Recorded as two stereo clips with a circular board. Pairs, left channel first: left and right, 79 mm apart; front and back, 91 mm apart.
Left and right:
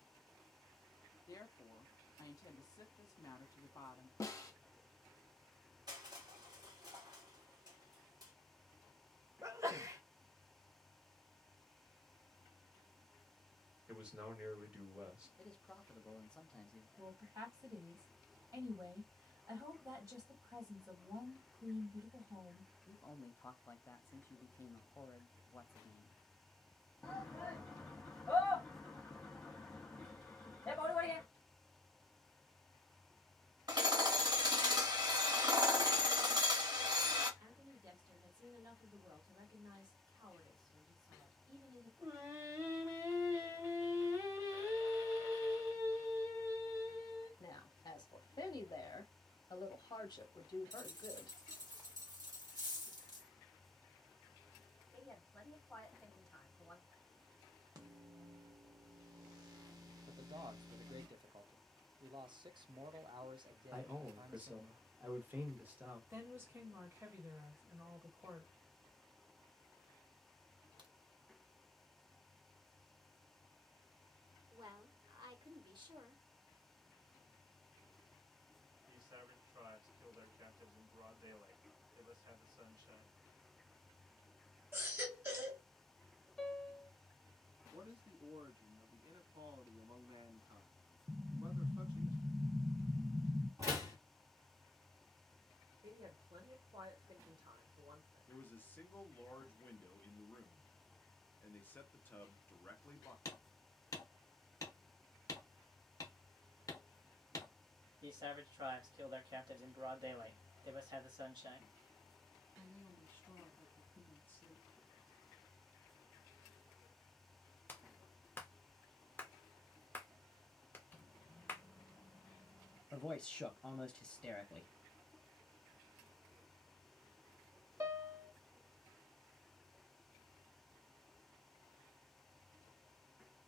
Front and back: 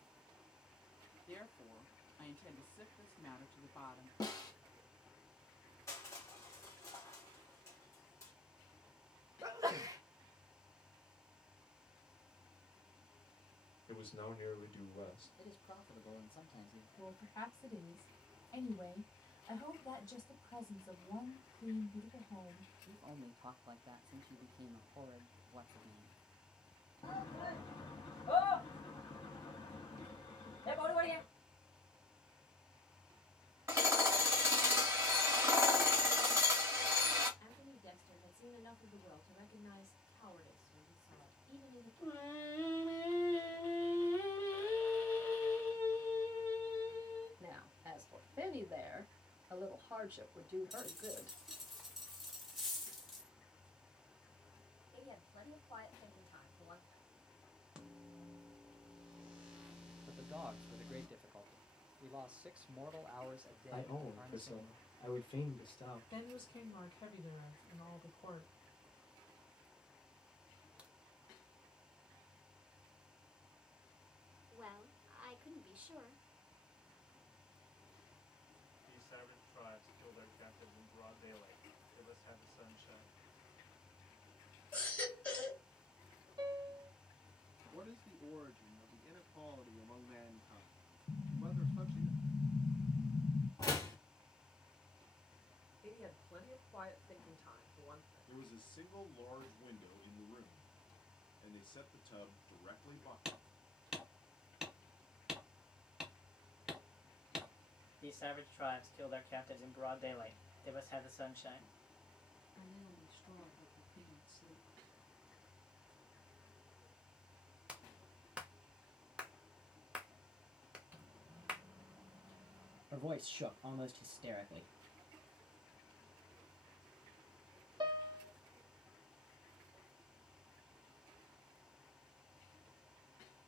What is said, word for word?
Therefore, I intend to sift this matter to the bottom. It was now nearly due west. It is profitable, and sometimes it... Well, perhaps it is. Anyway, I hope that just the presence of one clean, beautiful home... You've only talked like that since you became a horrid what's-a-name. Oh! Em bỏ đi qua đi em! Anthony Dexter had seen enough of the world to recognize cowardice when he saw it, even in the... Now, as for Penny there, a little hardship would do her good. They had plenty of quiet thinking time for one thing. But the dogs were the great difficulty. We lost six mortal hours a day. I own, Priscilla. I would fain to stop. Then news came on heavy thereof in all the court. Well, I couldn't be sure. These savage tribes killed their captives in broad daylight. They must have the sunshine. What is the origin of the inequality among mankind? Whether such Katie had plenty of quiet thinking time for one thing. There was a single large window in the room, and they set the tub directly behind. These savage tribes killed their captives in broad daylight. They must have the sunshine. And they will destroy what they couldn't see. Her voice shook almost hysterically.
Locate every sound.
1.3 s a woman speaking: 65° left, 0.5 m
4.2 s a snare drum: 45° left, 0.7 m
5.9 s crushing: 55° right, 1.2 m
9.4 s a sneeze: 135° right, 0.6 m
13.9 s a man speaking: 10° right, 1.3 m
15.4 s a man speaking: 10° left, 0.7 m
17.0 s a woman speaking: 50° right, 1.7 m
22.9 s a man speaking: 150° left, 0.5 m
27.0 s a shout: 20° left, 0.7 m
33.7 s hammering: 120° right, 0.9 m
37.4 s a woman speaking: 55° right, 1.6 m
42.0 s singing: 50° right, 1.7 m
47.4 s a woman speaking: 105° left, 0.9 m
50.7 s a dropped coin: 90° right, 1.2 m
54.9 s a woman speaking: 10° left, 1.4 m
57.8 s a microwave: 105° right, 0.9 m
60.1 s a man speaking: 105° right, 0.5 m
63.7 s a man speaking: 20° right, 0.9 m
66.1 s a woman speaking: 30° right, 1.3 m
70.8 s a crack: 105° right, 0.7 m
74.5 s a woman speaking: 105° right, 0.9 m
78.9 s a man speaking: 50° right, 1.6 m
84.7 s a baby crying: 60° right, 1.1 m
86.4 s a piano: 175° left, 0.6 m
87.7 s a man speaking: 100° right, 1.2 m
91.1 s an explosion: 30° right, 0.6 m
93.6 s a door slam: 45° right, 1.8 m
95.8 s a woman speaking: 80° right, 1.1 m
98.3 s a man speaking: 25° left, 0.8 m
103.2 s hammering: 100° left, 0.8 m
108.0 s a man speaking: 65° right, 1.3 m
112.6 s a woman speaking: 25° left, 1.7 m
117.7 s a clap: 120° left, 0.6 m
120.9 s a microwave: 135° left, 0.7 m
122.9 s a man speaking: 170° left, 0.5 m
127.8 s a piano: 140° right, 0.5 m